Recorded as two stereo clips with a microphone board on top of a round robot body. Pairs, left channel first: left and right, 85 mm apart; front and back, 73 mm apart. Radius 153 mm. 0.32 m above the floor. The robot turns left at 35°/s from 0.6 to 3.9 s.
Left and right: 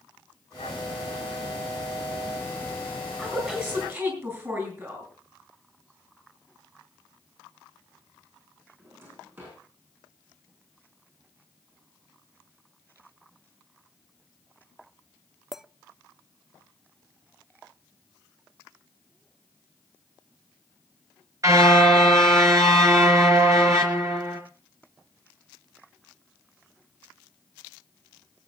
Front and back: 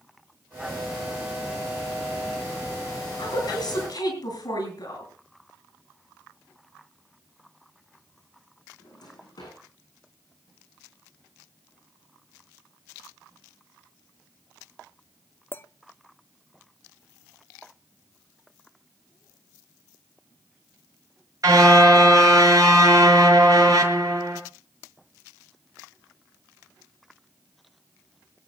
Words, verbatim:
Have a piece of cake before you go.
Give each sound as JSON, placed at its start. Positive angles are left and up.
{"t": 3.2, "sound": "a woman speaking", "azimuth_deg": -5, "distance_m": 8.0}
{"t": 8.8, "sound": "a drawer", "azimuth_deg": -30, "distance_m": 9.5}
{"t": 15.5, "sound": "a clink", "azimuth_deg": -10, "distance_m": 0.8}
{"t": 21.4, "sound": "a car horn", "azimuth_deg": -140, "distance_m": 4.0}